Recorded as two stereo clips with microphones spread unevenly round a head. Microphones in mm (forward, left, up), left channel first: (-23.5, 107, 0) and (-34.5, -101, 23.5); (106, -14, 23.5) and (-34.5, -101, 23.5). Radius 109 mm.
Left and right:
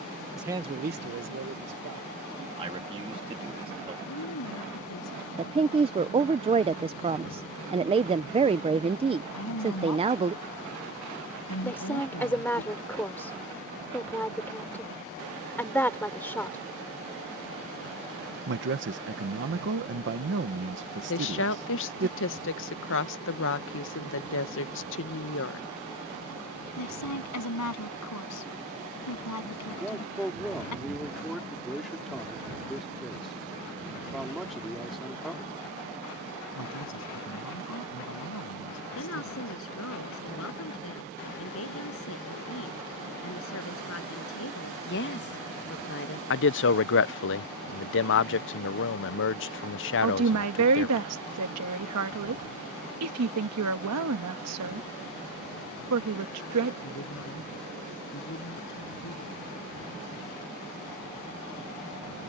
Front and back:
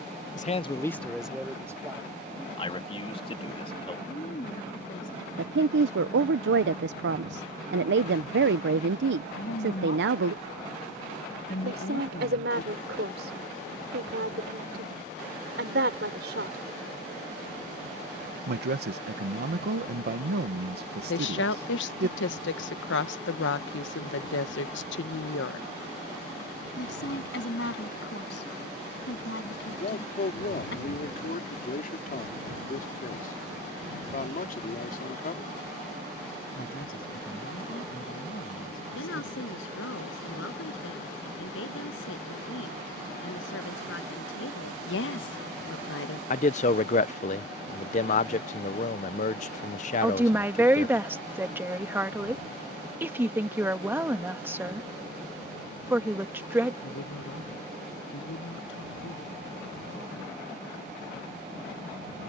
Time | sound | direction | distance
0.3 | a man speaking | straight ahead | ?
2.6 | a man speaking | 25° right | ?
4.1 | a woman speaking | 90° left | ?
5.4 | a woman speaking | 160° right | ?
9.3 | a woman speaking | 70° left | ?
11.6 | a woman speaking | 170° left | ?
18.5 | a man speaking | 125° right | ?
21.1 | a woman speaking | 50° left | ?
26.8 | a woman speaking | 75° left | ?
29.8 | a man speaking | 5° right | ?
36.5 | a man speaking | 85° left | ?
39.0 | a woman speaking | 55° left | ?
44.9 | a woman speaking | 45° left | ?
46.3 | a man speaking | 80° left | ?
50.0 | a woman speaking | 70° right | ?
56.8 | a man speaking | 40° left | ?